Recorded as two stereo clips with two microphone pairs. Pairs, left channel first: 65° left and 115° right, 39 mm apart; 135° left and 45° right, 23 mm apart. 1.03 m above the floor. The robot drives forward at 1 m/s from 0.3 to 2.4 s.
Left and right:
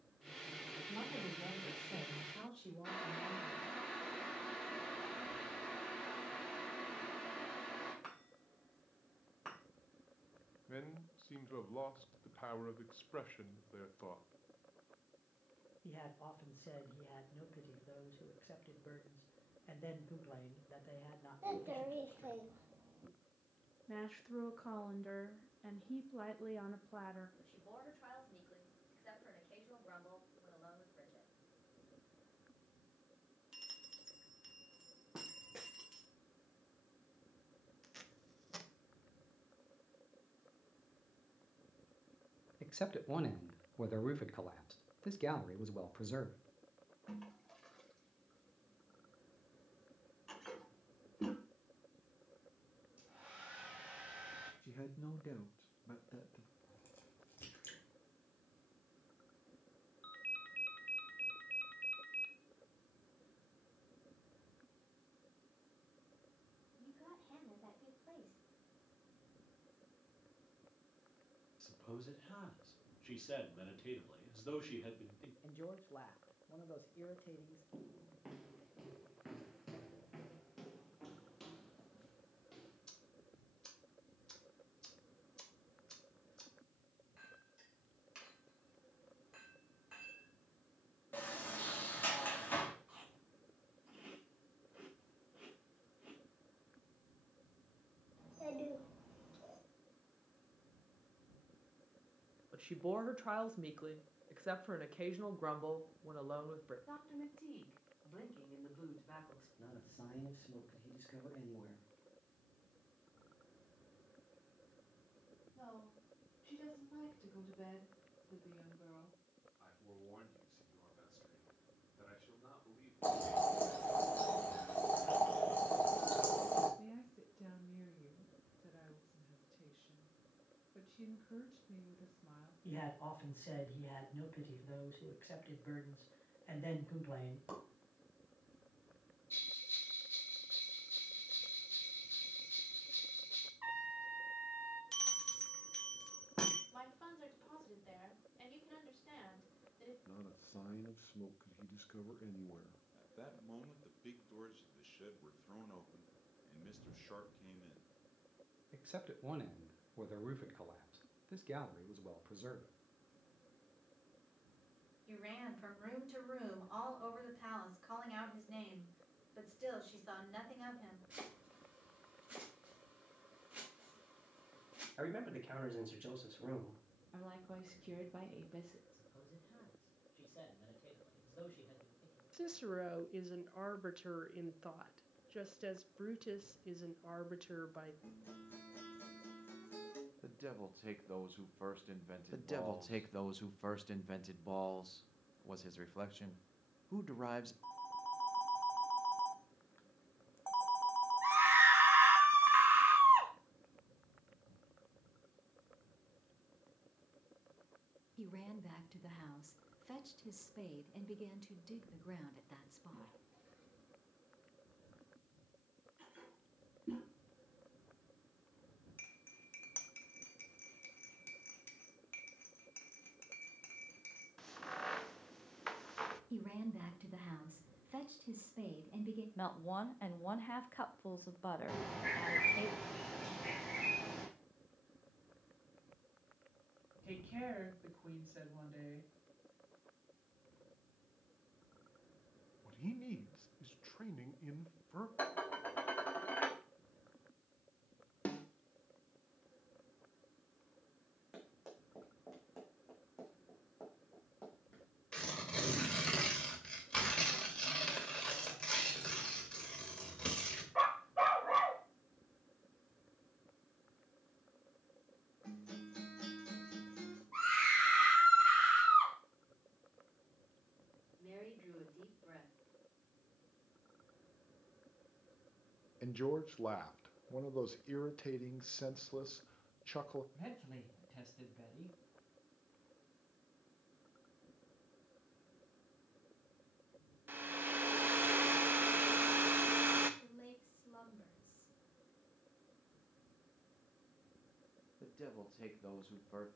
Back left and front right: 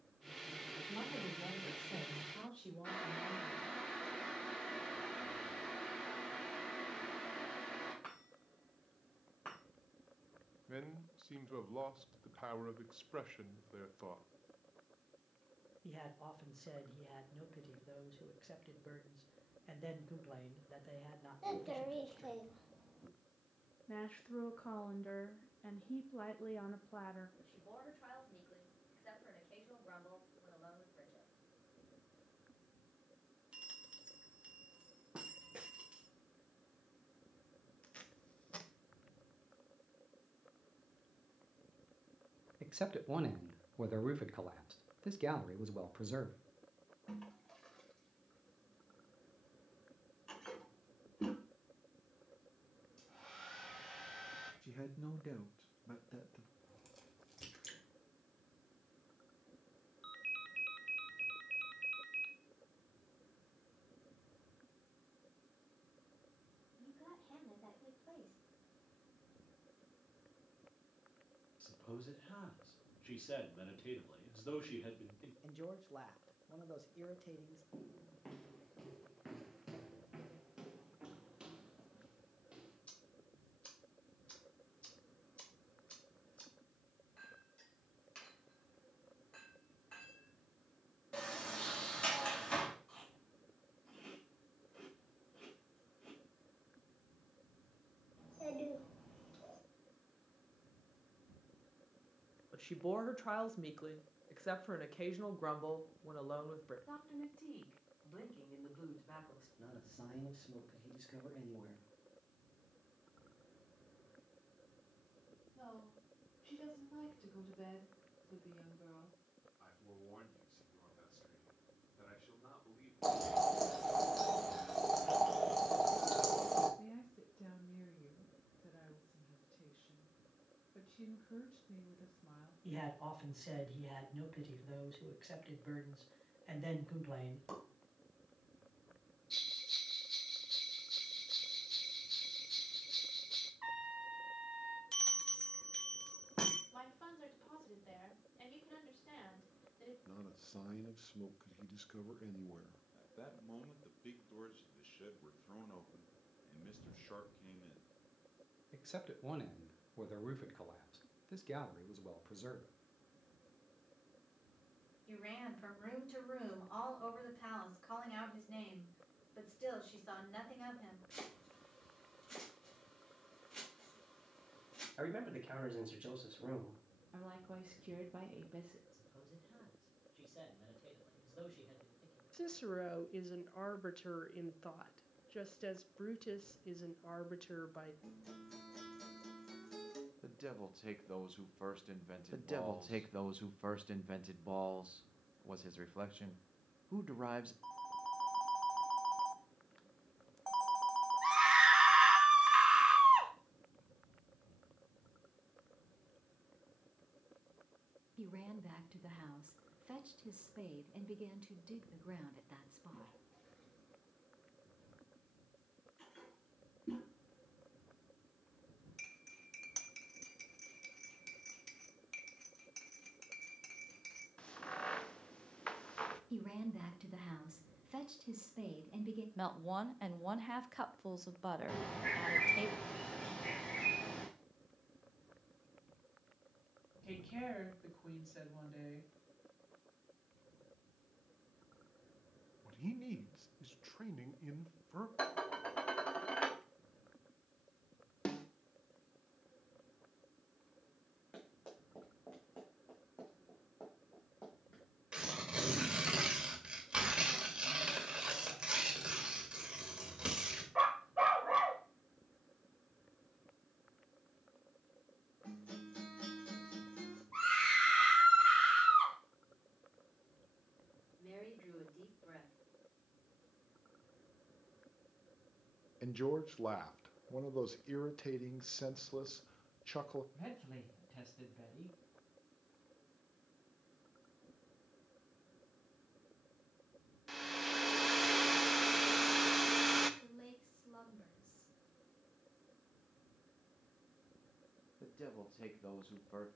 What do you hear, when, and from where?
0.9 s a woman speaking: 130° left, 3.5 m; by 3.8 s 145° left, 5 m
2.8 s boiling: 145° left, 4 m
8.0 s a chime: 150° left, 3.5 m
10.7 s a man speaking: 15° left, 0.6 m
15.8 s a man speaking: 60° left, 1.0 m
21.4 s a child speaking: 130° right, 1.3 m
23.9 s a woman speaking: 155° left, 0.5 m
27.4 s a woman speaking: 130° left, 3.5 m
33.5 s a bell: 45° right, 0.8 m
37.8 s tape being pulled: 155° left, 0.7 m
42.6 s a man speaking: straight ahead, 0.6 m
47.1 s a toilet flushing: 135° left, 0.8 m
53.0 s a hair dryer: 170° right, 4.5 m
54.6 s a man speaking: 80° left, 0.6 m
56.6 s a crack: 60° left, 1.6 m
60.0 s a ringtone: 70° left, 0.5 m
66.8 s a woman speaking: 175° left, 3.5 m
71.6 s a man speaking: 135° left, 2 m
75.4 s a man speaking: 45° left, 0.7 m
77.7 s footsteps: 175° left, 1.3 m; by 82.8 s 15° right, 2.0 m
82.9 s ticking: 135° left, 1.7 m
87.2 s a clink: 175° left, 3.5 m
91.1 s a sliding door: 95° left, 1.9 m
92.9 s chewing: 170° right, 3.5 m
98.2 s a child speaking: 170° left, 4 m
102.5 s a woman speaking: 165° right, 0.7 m
106.9 s a woman speaking: 125° left, 3 m
109.6 s a man speaking: 95° left, 1.5 m
115.5 s a woman speaking: 125° left, 2.5 m
119.6 s a man speaking: 140° left, 4 m
123.0 s boiling: 50° left, 1.5 m
126.8 s a woman speaking: 155° left, 1.0 m
132.6 s a man speaking: 50° left, 3 m
137.5 s a pop: 170° right, 4.5 m
139.3 s a bell: 60° left, 1.0 m
143.6 s a trumpet: 75° right, 1.6 m
144.9 s a bell: 125° left, 0.9 m
146.7 s a woman speaking: 140° left, 3.5 m
150.1 s a man speaking: 65° left, 0.7 m
152.9 s a man speaking: 150° left, 1.1 m
158.7 s a man speaking: 155° right, 1.1 m
165.1 s a woman speaking: 165° left, 3 m
171.1 s chopping: 170° right, 4 m
175.0 s a man speaking: 70° right, 1.7 m
177.1 s a woman speaking: 45° right, 0.7 m
178.9 s a man speaking: 40° left, 2.5 m
182.3 s a woman speaking: straight behind, 0.6 m
188.0 s a guitar: 60° left, 1.5 m
190.2 s a man speaking: 95° right, 0.8 m
192.3 s a man speaking: 20° right, 0.5 m
197.6 s a phone ringing: 70° left, 0.6 m
201.2 s a scream: 100° right, 1.1 m
208.2 s a woman speaking: 25° right, 0.9 m
212.9 s a toilet flushing: 160° right, 4 m
219.0 s cutlery clinking: 60° left, 0.8 m
224.4 s a crack: 145° left, 0.5 m
226.3 s a woman speaking: 90° right, 1.3 m
229.3 s a woman speaking: 30° left, 0.6 m
231.7 s a bird: 155° left, 2.5 m
237.0 s a woman speaking: 150° right, 3 m
242.7 s a man speaking: 35° left, 0.6 m
245.2 s dishes clattering: 105° left, 1.1 m
248.2 s a snare drum: 105° left, 0.8 m
251.3 s running footsteps: 165° left, 3 m; by 254.8 s 125° left, 3 m
255.1 s tearing paper: straight ahead, 1.8 m
260.8 s a dog barking: 35° right, 0.9 m
265.4 s a guitar: 135° left, 3 m
267.3 s a scream: 140° left, 3.5 m
271.2 s a woman speaking: straight behind, 4 m
276.0 s a man speaking: 110° left, 0.6 m
280.3 s a man speaking: 145° left, 5 m
287.3 s a hair dryer: 135° right, 0.7 m
290.2 s a woman speaking: 100° left, 2.5 m
295.0 s a man speaking: 135° left, 0.8 m